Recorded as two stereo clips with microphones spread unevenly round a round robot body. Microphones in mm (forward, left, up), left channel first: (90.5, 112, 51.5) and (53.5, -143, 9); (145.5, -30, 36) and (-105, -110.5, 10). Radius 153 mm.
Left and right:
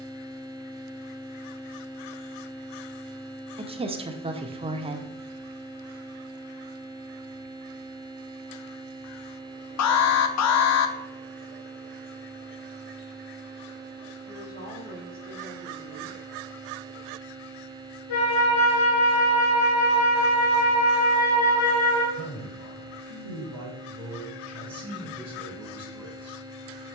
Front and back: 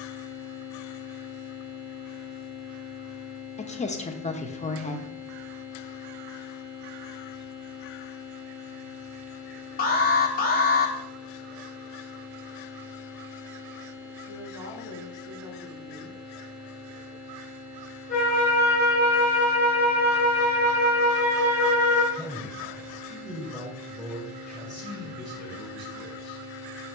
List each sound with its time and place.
3.6 s a woman speaking: 45° right, 1.0 m
9.8 s an alarm: 75° left, 0.6 m
14.3 s a woman speaking: 25° left, 2.5 m
18.1 s a flute: 85° left, 2 m
22.1 s a man speaking: 100° left, 4 m
24.6 s a man speaking: 5° right, 3.5 m